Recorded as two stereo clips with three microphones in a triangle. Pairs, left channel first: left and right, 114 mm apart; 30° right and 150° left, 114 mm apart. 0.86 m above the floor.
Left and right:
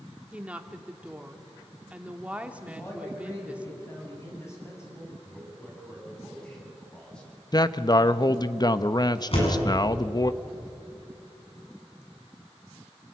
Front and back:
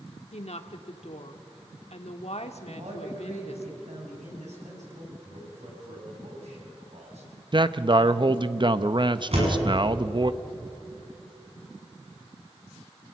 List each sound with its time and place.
0.3 s a woman speaking: 10° right, 1.7 m
2.6 s a man speaking: 155° left, 7.5 m
5.2 s a man speaking: 170° left, 7 m
7.5 s a man speaking: 125° left, 0.7 m
9.3 s a door slam: 120° left, 7 m